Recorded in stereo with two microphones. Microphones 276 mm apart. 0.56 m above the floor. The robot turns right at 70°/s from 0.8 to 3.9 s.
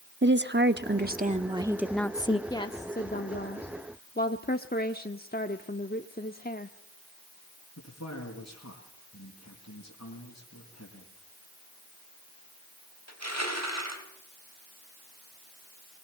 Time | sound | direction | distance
0.2 | a woman speaking | 80° right | 1.2 m
2.5 | a woman speaking | 20° left | 1.2 m
7.8 | a man speaking | 70° left (ahead or behind) | 5 m
13.1 | crushing | 70° right (ahead or behind) | 3.5 m